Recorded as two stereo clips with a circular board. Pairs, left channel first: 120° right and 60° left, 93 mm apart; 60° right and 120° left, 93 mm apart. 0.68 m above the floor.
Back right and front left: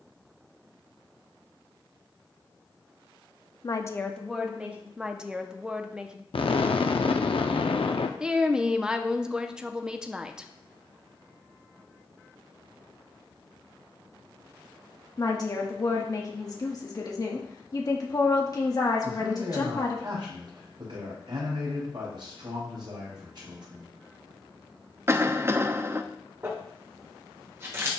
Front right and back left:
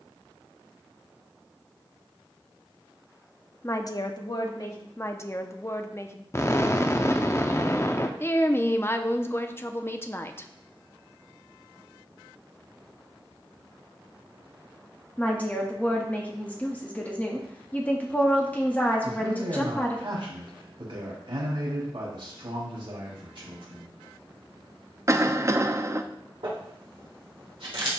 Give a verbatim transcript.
My dear, the word making, my dear, the word making. Dear me, my wound's going to trouble me tonight. My dear, the word making his goose as good as new. You'd think the poor old king's eyes were ready to jump out of... They are not passionate, but they are animated by the strong desire for children.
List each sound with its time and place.
3.6 s a woman speaking: 110° right, 0.6 m; by 4.9 s 15° right, 1.3 m
5.0 s a woman speaking: 15° right, 0.6 m
6.3 s an explosion: 120° right, 0.5 m
8.2 s a woman speaking: 15° right, 0.6 m
15.2 s a woman speaking: 125° right, 1.0 m
19.0 s a man speaking: 90° left, 4 m
25.1 s a cough: 95° left, 0.5 m
26.4 s crumpling: 120° left, 2.5 m